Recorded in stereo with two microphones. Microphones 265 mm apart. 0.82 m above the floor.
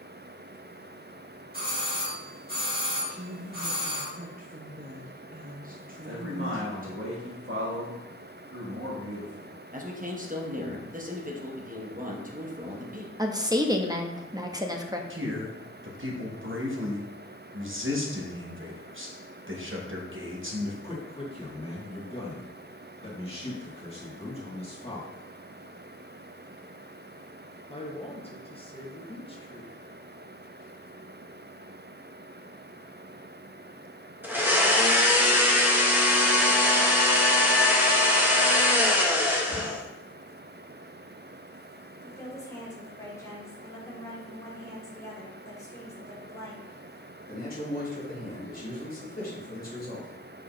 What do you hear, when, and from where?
1.5 s a doorbell: 35° right (ahead or behind), 2 m
3.0 s a woman speaking: 30° right (ahead or behind), 0.8 m
5.9 s a man speaking: 50° right (ahead or behind), 1.5 m
9.7 s a man speaking: 30° right (ahead or behind), 1.1 m
13.2 s a woman speaking: 15° right (ahead or behind), 0.6 m
15.1 s a man speaking: 45° right (ahead or behind), 1.3 m
20.8 s a man speaking: 20° left (ahead or behind), 1.9 m
27.7 s a man speaking: 20° left (ahead or behind), 1.0 m
34.2 s a blender: 5° right (ahead or behind), 1.1 m
39.5 s a cupboard door: 50° left (ahead or behind), 3 m
42.0 s a woman speaking: 10° left (ahead or behind), 3.5 m
47.3 s a man speaking: 30° left (ahead or behind), 2.5 m